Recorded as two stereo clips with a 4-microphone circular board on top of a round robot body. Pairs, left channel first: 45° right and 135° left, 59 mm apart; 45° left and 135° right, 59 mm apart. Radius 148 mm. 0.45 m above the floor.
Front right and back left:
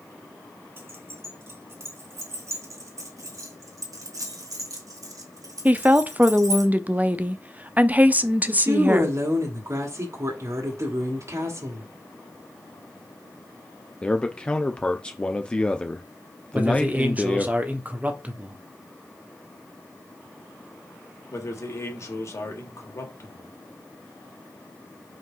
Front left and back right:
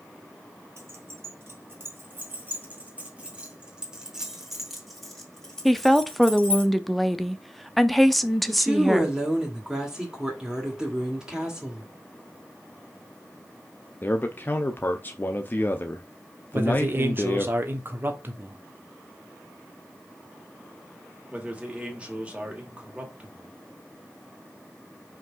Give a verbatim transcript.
He felt for the wounded lady and hastened to see her. Two were alone in the grassy courtyard of the ruined castle. They are but counterparts one of the other. The Whether the angels are incorruptible. Whether the angels are incorruptible.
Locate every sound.
0.8 s keys jangling: 175° right, 3 m; by 6.7 s 110° left, 2.5 m
5.7 s a woman speaking: 130° left, 0.9 m
8.5 s a woman speaking: 150° left, 2 m
14.0 s a man speaking: 15° left, 0.8 m
16.5 s a man speaking: 170° right, 1.5 m
21.3 s a man speaking: 70° right, 2.5 m